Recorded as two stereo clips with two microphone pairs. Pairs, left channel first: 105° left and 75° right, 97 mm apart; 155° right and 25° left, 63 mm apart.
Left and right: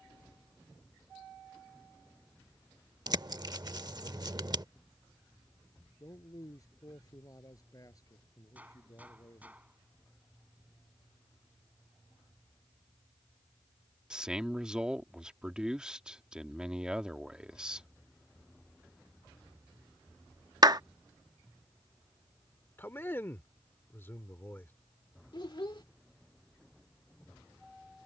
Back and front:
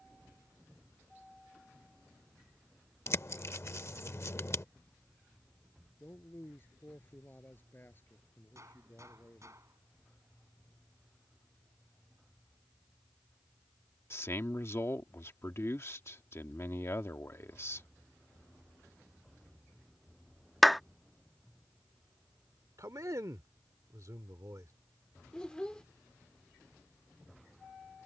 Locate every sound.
3.1 s a bird: 115° right
6.0 s a man speaking: 155° left
8.6 s a gunshot: 5° right
14.1 s a man speaking: 150° right
20.6 s a clap: 60° right
22.8 s a man speaking: 40° left
25.3 s a child speaking: 135° left